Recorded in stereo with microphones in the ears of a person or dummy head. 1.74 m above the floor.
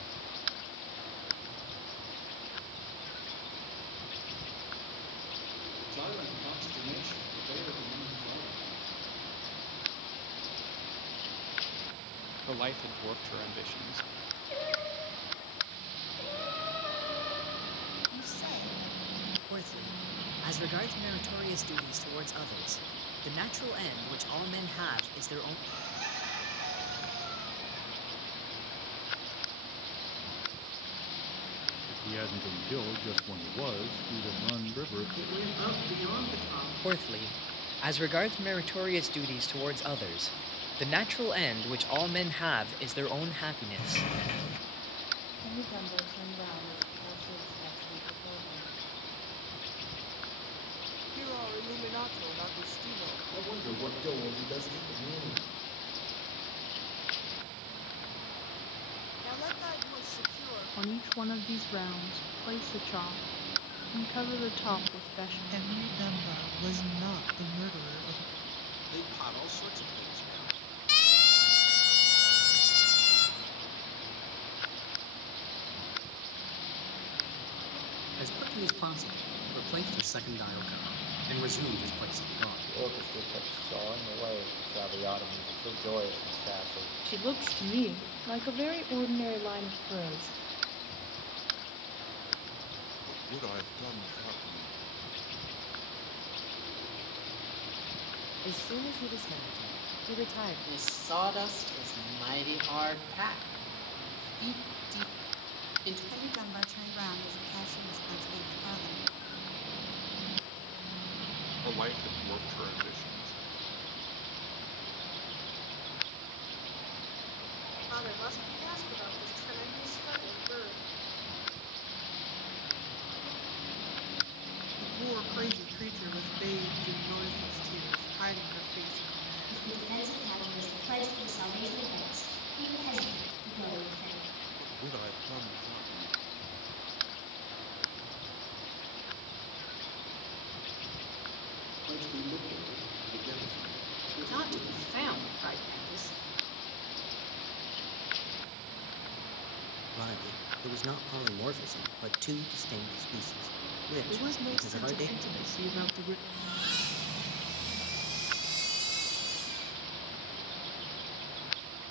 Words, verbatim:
Her life had dwarfed her ambitions. You say. Fourthly, as regards meritorious duties towards others, the natural end which all men have is their own... If he hadn't been killed just when he was, he'd have run river. It went up beyond the top. Fourthly, as regards meritorious duties towards others, the natural end which all men have is their own happiness. Henry Dunbar turned round as Cassio was about to leave the building. Here are Illuminato and Agostino. I wonder what Doge does think of me anyway. Now let thy voice secure. On each one of these rounds, place a chalk and cover the top with vegetable. Henry Dunbar was not the murderer of... They pot all sorts of things, ma'am. As quickly as possible, he replaced his second dial cover and resumed his place on guard. The orchestra kept sawing away the Traviata music so joyous and sassy. She looks to me like a very ordinary line of prose. What would I have done without you? As soon as he dismounted, he retired. This sawdust is mighty hard packed and feet deep into... Henry Dunbar turned round as Cassio was about to leave the parlor. Her life had dwarfed her ambitions. Father, what have you asked about this tremendous scuttling bird? The poor, crazy creature was bathed in noiseless tears, hiding her face in her hands. If the defensive county was to pledge for the salvation of Venice, who would hesitate to go with him? What would I have done without you? Let's leave the boy and identify him. Not to be found, cried Candace. Riley, it was not polymorphism, but two distinct species, which, there was no sense of, of intimacy about the...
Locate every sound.
5.9 s a man speaking: 55° right (ahead or behind), 4.5 m
12.5 s a man speaking: 45° right (ahead or behind), 0.6 m
14.5 s singing: 10° left (ahead or behind), 4.5 m
18.1 s a woman speaking: 80° left, 2.5 m
19.5 s a man speaking: 70° right (ahead or behind), 0.7 m
25.7 s a bird: 70° right (ahead or behind), 3.5 m
31.9 s a man speaking: centre (ahead or behind), 0.5 m
35.2 s a woman speaking: 55° right (ahead or behind), 6 m
36.8 s a man speaking: centre (ahead or behind), 0.6 m
43.8 s a sliding door: 35° left (ahead or behind), 1.1 m
45.4 s a woman speaking: 35° left (ahead or behind), 2.5 m
51.1 s a woman speaking: 35° right (ahead or behind), 0.5 m
53.3 s a man speaking: centre (ahead or behind), 8 m
59.2 s a woman speaking: 65° left (ahead or behind), 2.5 m
60.8 s a woman speaking: 20° left (ahead or behind), 0.5 m
65.5 s a woman speaking: 50° right (ahead or behind), 0.5 m
68.9 s a man speaking: 80° left, 1.2 m
70.9 s a siren: 45° left (ahead or behind), 2 m; by 73.3 s 70° left (ahead or behind), 3 m
78.2 s a man speaking: 75° right (ahead or behind), 1.8 m
82.7 s a man speaking: 30° right (ahead or behind), 1.8 m
87.0 s a woman speaking: 5° right (ahead or behind), 1.4 m
93.1 s a man speaking: 45° left (ahead or behind), 0.6 m
98.4 s a woman speaking: 55° left (ahead or behind), 0.7 m
100.7 s a woman speaking: 20° right (ahead or behind), 3 m
106.1 s a woman speaking: 90° right, 1.8 m
111.6 s a man speaking: 70° right (ahead or behind), 2 m
117.9 s a woman speaking: 85° right, 5.5 m
124.8 s a woman speaking: 70° right (ahead or behind), 2 m
129.5 s a woman speaking: 60° right (ahead or behind), 9.5 m
134.6 s a man speaking: 55° right (ahead or behind), 0.8 m
141.9 s a man speaking: 70° right (ahead or behind), 4.5 m
144.2 s a woman speaking: 80° right, 4.5 m
150.0 s a man speaking: 60° right (ahead or behind), 1.2 m
154.1 s a woman speaking: 55° right (ahead or behind), 0.7 m
156.3 s a baby crying: 25° right (ahead or behind), 8.5 m